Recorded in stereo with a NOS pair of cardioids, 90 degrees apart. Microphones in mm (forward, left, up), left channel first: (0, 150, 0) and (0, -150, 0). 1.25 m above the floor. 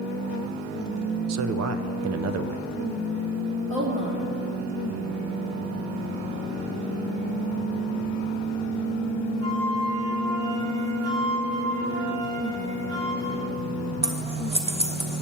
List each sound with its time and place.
1.3 s a man speaking: 60° right, 0.6 m
3.7 s a woman speaking: 70° right, 2.5 m
9.4 s a flute: 65° right, 2.5 m
14.0 s scissors: 20° right, 1.1 m